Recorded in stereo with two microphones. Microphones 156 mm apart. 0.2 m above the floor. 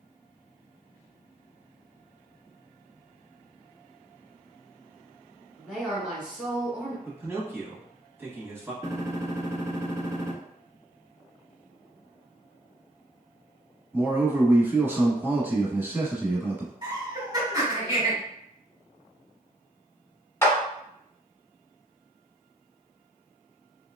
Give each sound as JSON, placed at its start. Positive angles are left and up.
{"t": 5.6, "sound": "a woman speaking", "side_deg": -5, "distance_m": 2.0}
{"t": 7.0, "sound": "a man speaking", "side_deg": -15, "distance_m": 1.2}
{"t": 8.8, "sound": "a gunshot", "side_deg": -20, "distance_m": 1.7}
{"t": 13.9, "sound": "a man speaking", "side_deg": -15, "distance_m": 1.2}
{"t": 16.8, "sound": "laughter", "side_deg": -25, "distance_m": 1.7}
{"t": 20.4, "sound": "a clap", "side_deg": 20, "distance_m": 1.0}